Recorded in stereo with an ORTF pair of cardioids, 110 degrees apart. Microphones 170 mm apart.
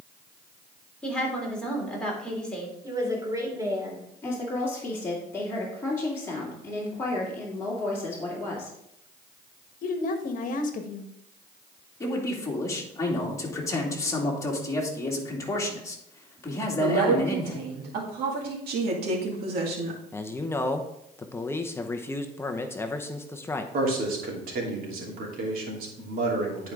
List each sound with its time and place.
1.0 s a woman speaking: 5° left, 3 m
2.8 s a woman speaking: 20° right, 4 m
4.2 s a woman speaking: 15° left, 2 m
9.8 s a woman speaking: 50° left, 1.4 m
12.0 s a man speaking: 20° left, 2.5 m
16.8 s a woman speaking: 65° right, 2.5 m
18.7 s a woman speaking: 70° right, 2 m
20.1 s a man speaking: 15° left, 0.7 m
23.7 s a man speaking: 55° right, 3 m